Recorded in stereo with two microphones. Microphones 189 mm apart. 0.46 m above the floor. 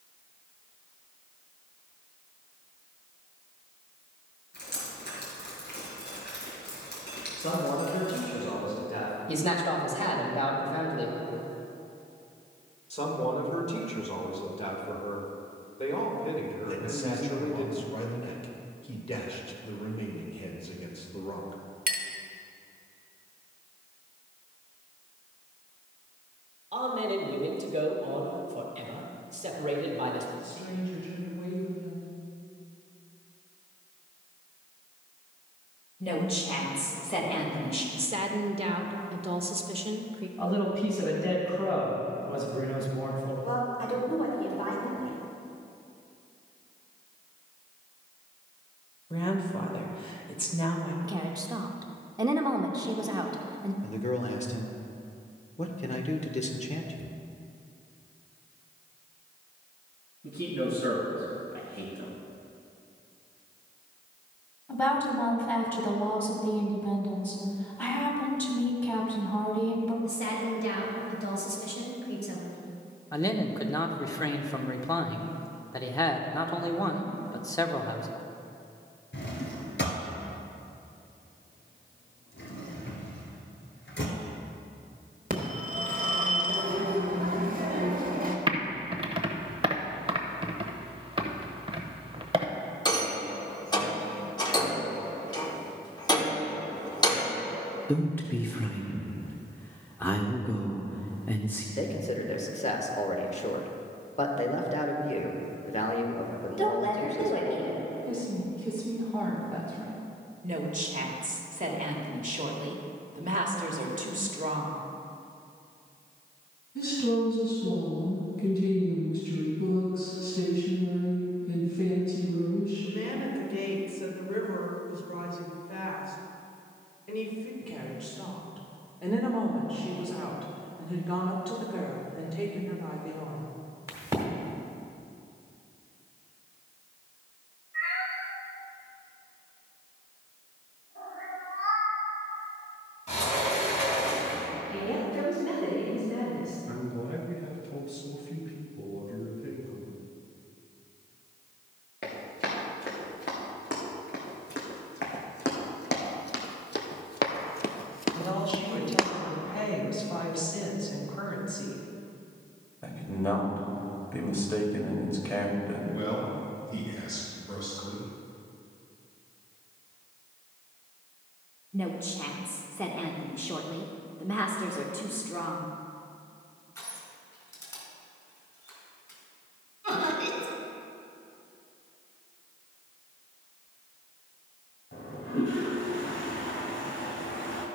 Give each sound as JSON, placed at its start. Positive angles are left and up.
{"t": 4.5, "sound": "dripping", "side_deg": 65, "distance_m": 3.5}
{"t": 7.4, "sound": "a man speaking", "side_deg": 45, "distance_m": 1.7}
{"t": 9.3, "sound": "a man speaking", "side_deg": 35, "distance_m": 2.0}
{"t": 12.9, "sound": "a man speaking", "side_deg": 35, "distance_m": 1.8}
{"t": 16.6, "sound": "a man speaking", "side_deg": 30, "distance_m": 1.5}
{"t": 21.9, "sound": "a clink", "side_deg": -50, "distance_m": 1.0}
{"t": 26.7, "sound": "a man speaking", "side_deg": -40, "distance_m": 1.5}
{"t": 30.4, "sound": "a woman speaking", "side_deg": 65, "distance_m": 2.0}
{"t": 36.0, "sound": "a woman speaking", "side_deg": 35, "distance_m": 2.5}
{"t": 37.9, "sound": "a woman speaking", "side_deg": -30, "distance_m": 0.9}
{"t": 40.4, "sound": "a man speaking", "side_deg": 10, "distance_m": 2.5}
{"t": 43.4, "sound": "a woman speaking", "side_deg": 35, "distance_m": 3.0}
{"t": 49.1, "sound": "a woman speaking", "side_deg": 25, "distance_m": 1.3}
{"t": 51.0, "sound": "a woman speaking", "side_deg": -20, "distance_m": 0.8}
{"t": 53.8, "sound": "a man speaking", "side_deg": 35, "distance_m": 1.0}
{"t": 60.2, "sound": "a man speaking", "side_deg": 65, "distance_m": 3.0}
{"t": 64.7, "sound": "a woman speaking", "side_deg": 10, "distance_m": 2.5}
{"t": 70.0, "sound": "a woman speaking", "side_deg": 60, "distance_m": 2.5}
{"t": 73.1, "sound": "a man speaking", "side_deg": 20, "distance_m": 0.7}
{"t": 79.1, "sound": "a drawer", "side_deg": 75, "distance_m": 1.8}
{"t": 85.3, "sound": "a phone ringing", "side_deg": -50, "distance_m": 1.1}
{"t": 88.5, "sound": "typing on a keyboard", "side_deg": -30, "distance_m": 0.8}
{"t": 92.8, "sound": "a rattle", "side_deg": 20, "distance_m": 1.2}
{"t": 97.9, "sound": "a man speaking", "side_deg": 10, "distance_m": 0.7}
{"t": 101.8, "sound": "a man speaking", "side_deg": 35, "distance_m": 1.1}
{"t": 106.6, "sound": "a woman speaking", "side_deg": 40, "distance_m": 2.0}
{"t": 108.0, "sound": "a woman speaking", "side_deg": 10, "distance_m": 1.6}
{"t": 110.4, "sound": "a woman speaking", "side_deg": -45, "distance_m": 1.5}
{"t": 116.8, "sound": "a woman speaking", "side_deg": 60, "distance_m": 3.0}
{"t": 122.8, "sound": "a woman speaking", "side_deg": 50, "distance_m": 1.9}
{"t": 127.6, "sound": "a woman speaking", "side_deg": 5, "distance_m": 1.4}
{"t": 133.9, "sound": "a crack", "side_deg": -15, "distance_m": 1.6}
{"t": 137.7, "sound": "a cat meowing", "side_deg": 65, "distance_m": 3.5}
{"t": 143.1, "sound": "a sliding door", "side_deg": 40, "distance_m": 3.0}
{"t": 144.7, "sound": "a woman speaking", "side_deg": 40, "distance_m": 3.0}
{"t": 146.7, "sound": "a man speaking", "side_deg": 75, "distance_m": 2.5}
{"t": 152.0, "sound": "running footsteps", "side_deg": 65, "distance_m": 3.5}
{"t": 158.2, "sound": "a woman speaking", "side_deg": 25, "distance_m": 2.5}
{"t": 162.8, "sound": "a man speaking", "side_deg": 10, "distance_m": 1.8}
{"t": 165.9, "sound": "a man speaking", "side_deg": 20, "distance_m": 2.5}
{"t": 171.7, "sound": "a woman speaking", "side_deg": 10, "distance_m": 0.9}
{"t": 176.8, "sound": "crushing", "side_deg": 15, "distance_m": 3.0}
{"t": 179.8, "sound": "laughter", "side_deg": -35, "distance_m": 1.5}
{"t": 184.9, "sound": "a toilet flushing", "side_deg": 75, "distance_m": 1.6}